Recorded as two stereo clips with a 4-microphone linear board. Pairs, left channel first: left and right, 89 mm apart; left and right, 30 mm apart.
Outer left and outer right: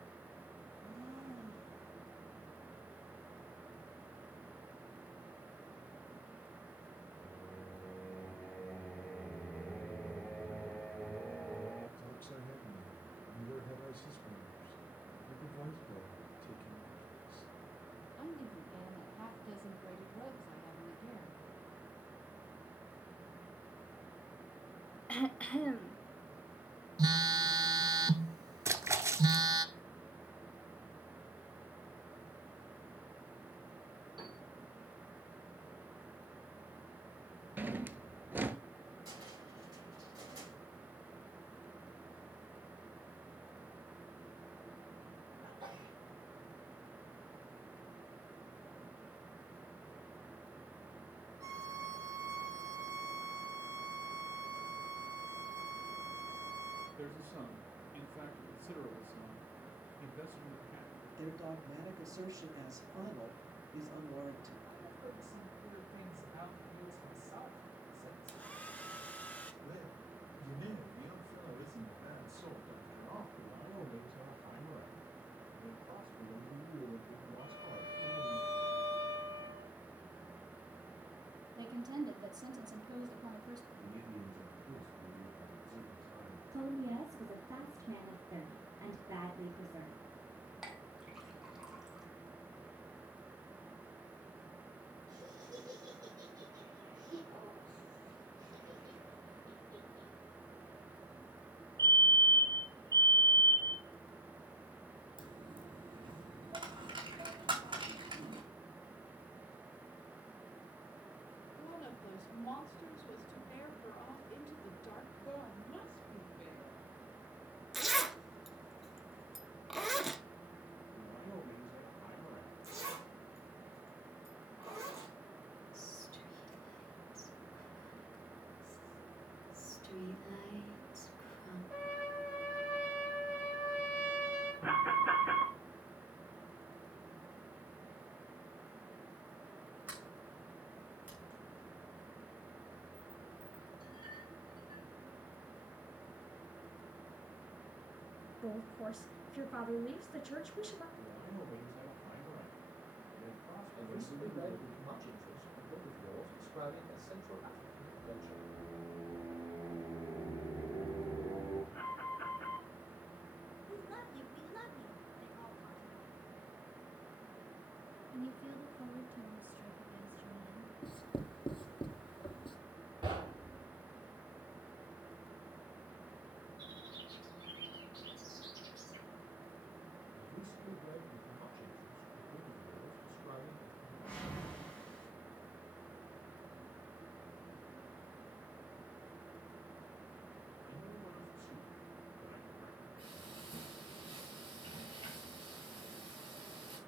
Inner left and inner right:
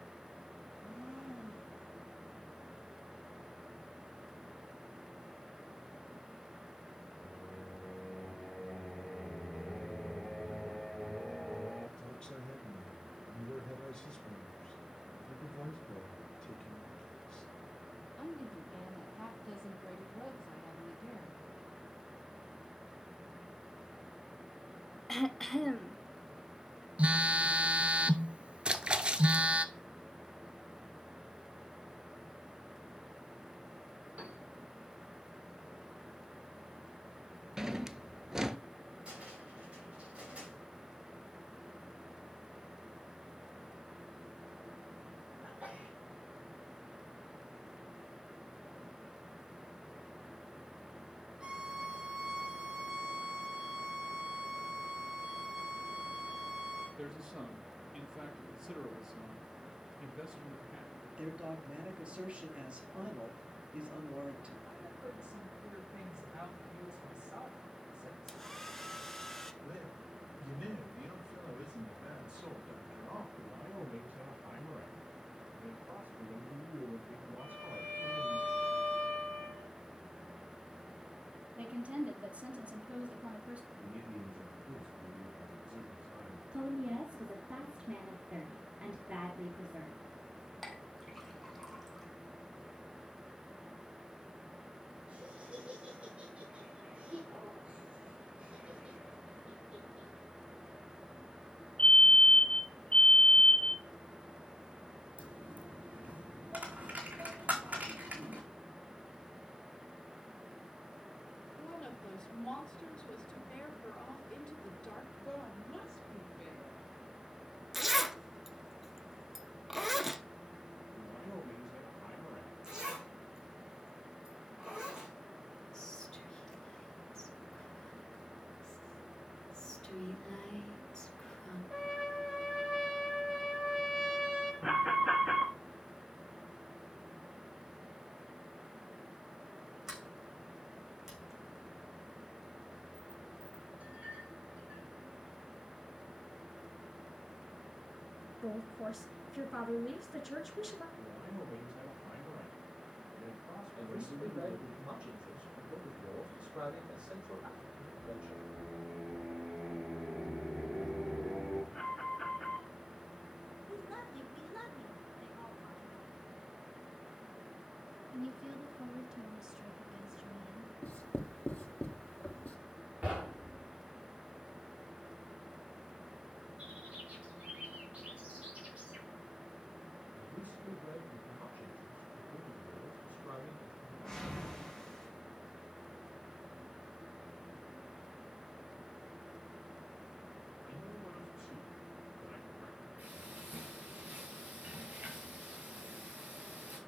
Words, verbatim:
Talks I had none, neither had I his wonders. The device ball taking my place. I'm thinking, Anne, that half dozen braided rugs I have in the garret. There's a sum, in fact a considerable sum, invested in the patent. Their dogmatic assertion as final is unwarranted. I have heard some clear things about the U S myself. Well, you know, the young fellow isn't a bad sort after all. I will make that I'm right. It's possible that you will be lost heart. They contended that sentence imposed upon a person. The Indians are proof for you at a certain time. Polias was a fast man of thirty and badly preserved. One of those monsters was to bear her off into the dark glen. Must be fair. Street lights, crumb. Well, of course, if your father leaves the church, we should not. Well, I know things have a fine right. They're prosperous. They read with much interest a book of yours describing a Central African adventure. We love you, we love you, they all contemplate. When you feel the forward tone strike against your hand.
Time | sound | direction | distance
0.7 | a blender | 30° right (ahead or behind) | 3.5 m
7.2 | singing | 10° left (ahead or behind) | 1.0 m
12.0 | a man speaking | 25° left (ahead or behind) | 3 m
18.2 | a woman speaking | 5° right (ahead or behind) | 3.5 m
25.1 | throat clearing | 15° left (ahead or behind) | 0.7 m
27.0 | a phone buzzing | 50° right (ahead or behind) | 0.5 m
28.6 | a splash | 35° right (ahead or behind) | 0.8 m
34.2 | a piano | 55° right (ahead or behind) | 4 m
37.6 | a drawer | 20° right (ahead or behind) | 0.5 m
39.0 | a cupboard door | 40° right (ahead or behind) | 8 m
45.4 | a sneeze | 60° right (ahead or behind) | 5 m
51.4 | a violin | 35° right (ahead or behind) | 2.5 m
57.0 | a man speaking | 20° right (ahead or behind) | 2.5 m
61.2 | a man speaking | 40° right (ahead or behind) | 2.5 m
64.7 | a woman speaking | 35° right (ahead or behind) | 7 m
68.3 | a hair dryer | 15° left (ahead or behind) | 0.9 m
69.6 | a man speaking | 35° right (ahead or behind) | 6.5 m
73.4 | a man speaking | 70° right (ahead or behind) | 4 m
77.4 | a violin | 40° right (ahead or behind) | 6.5 m
81.6 | a woman speaking | 50° right (ahead or behind) | 2.5 m
83.7 | a man speaking | 45° right (ahead or behind) | 3 m
86.5 | a woman speaking | 40° right (ahead or behind) | 2 m
90.6 | a clink | 5° right (ahead or behind) | 2.5 m
95.1 | laughter | 40° right (ahead or behind) | 4.5 m
101.8 | a fire alarm | 30° left (ahead or behind) | 4 m
105.2 | a dropped coin | 65° right (ahead or behind) | 2.5 m
111.6 | a woman speaking | 40° left (ahead or behind) | 2 m
115.2 | a woman speaking | 10° left (ahead or behind) | 3.5 m
117.7 | a zipper | centre (ahead or behind) | 0.6 m
120.9 | a man speaking | 15° right (ahead or behind) | 5 m
122.6 | a zipper | 30° right (ahead or behind) | 4 m
125.7 | whispering | 30° left (ahead or behind) | 1.6 m
131.7 | a trumpet | 10° right (ahead or behind) | 2.5 m
134.6 | an alarm | 15° right (ahead or behind) | 2.5 m
139.9 | a sliding door | 15° right (ahead or behind) | 5.5 m
143.8 | a clink | 60° right (ahead or behind) | 3.5 m
148.4 | a woman speaking | 5° right (ahead or behind) | 1.5 m
151.0 | a man speaking | 25° right (ahead or behind) | 5 m
153.7 | a man speaking | 40° right (ahead or behind) | 6 m
158.0 | singing | 40° right (ahead or behind) | 8 m
161.7 | an alarm | 30° left (ahead or behind) | 1.6 m
163.7 | a woman speaking | centre (ahead or behind) | 2 m
168.1 | a woman speaking | 20° right (ahead or behind) | 1.2 m
170.8 | writing | 65° left (ahead or behind) | 1.2 m
173.0 | knocking | 55° right (ahead or behind) | 5.5 m
176.6 | a bird | 45° right (ahead or behind) | 8 m
180.2 | a man speaking | 70° right (ahead or behind) | 6.5 m
183.8 | a whoosh | 15° left (ahead or behind) | 4 m
190.6 | a man speaking | 30° right (ahead or behind) | 6.5 m
193.0 | frying | 80° right | 5.5 m